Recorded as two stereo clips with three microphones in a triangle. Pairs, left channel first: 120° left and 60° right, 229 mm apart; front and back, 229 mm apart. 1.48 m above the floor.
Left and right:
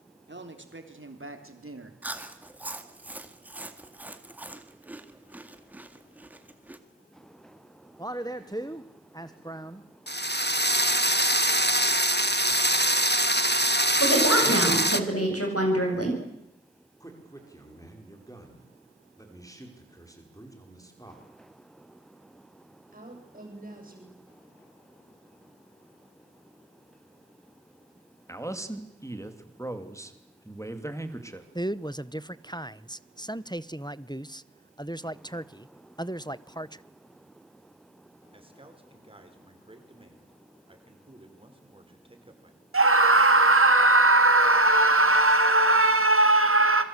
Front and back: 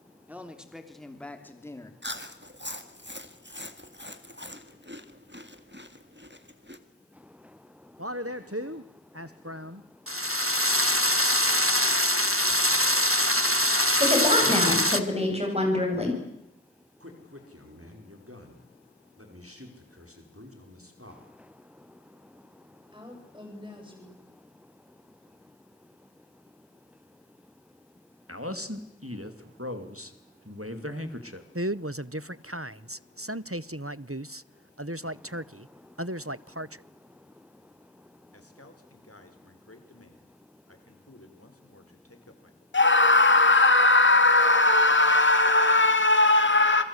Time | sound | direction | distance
0.3 | a man speaking | 95° right | 3.5 m
2.0 | chewing | 140° right | 1.9 m
8.0 | a man speaking | 165° right | 1.2 m
10.1 | a drill | 160° left | 1.4 m
14.0 | a woman speaking | 115° left | 8.5 m
17.0 | a man speaking | 165° right | 4.5 m
22.9 | a woman speaking | 110° right | 8 m
28.3 | a man speaking | 165° right | 2.5 m
31.6 | a man speaking | 170° right | 0.7 m
38.3 | a man speaking | 5° left | 4.5 m
42.7 | a scream | 35° right | 2 m